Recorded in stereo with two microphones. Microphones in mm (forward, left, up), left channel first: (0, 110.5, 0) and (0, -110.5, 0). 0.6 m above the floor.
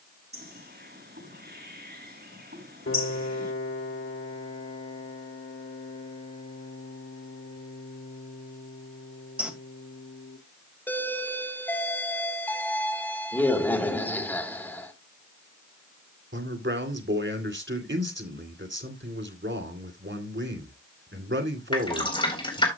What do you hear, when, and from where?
0.3 s a bird: 50° right (ahead or behind), 8.5 m
2.9 s a piano: 80° left, 1.1 m
9.4 s a bird: 5° right (ahead or behind), 1.8 m
10.9 s a doorbell: 10° left (ahead or behind), 1.5 m
16.3 s a man speaking: 60° right (ahead or behind), 2.5 m
21.7 s dripping: 20° left (ahead or behind), 3.5 m